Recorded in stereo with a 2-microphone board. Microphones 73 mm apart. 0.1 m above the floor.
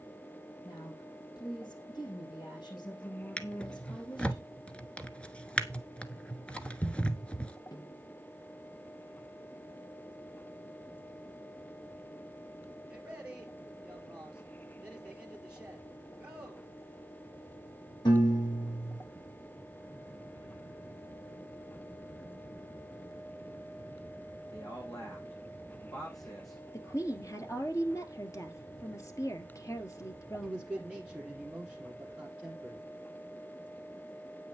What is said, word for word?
Now, please give me the ashes of the warriors I will. Get ready, young Ross. Then as they entered the shed, go! They all laughed. Bob says, the queen had already met her death from a spear carelessly thrown. He was good-natured and emotional, but hot-tempered.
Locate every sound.
0.7 s a woman speaking: 75° left (ahead or behind), 5 m
3.4 s a drawer: 15° left (ahead or behind), 1.0 m
7.7 s a snare drum: 60° left (ahead or behind), 4.5 m
12.9 s a man speaking: 15° right (ahead or behind), 2.5 m
18.1 s a piano: 75° left (ahead or behind), 2.5 m
24.5 s a man speaking: 55° left (ahead or behind), 7.5 m
26.7 s a woman speaking: 45° left (ahead or behind), 1.6 m
30.4 s a man speaking: 5° right (ahead or behind), 3 m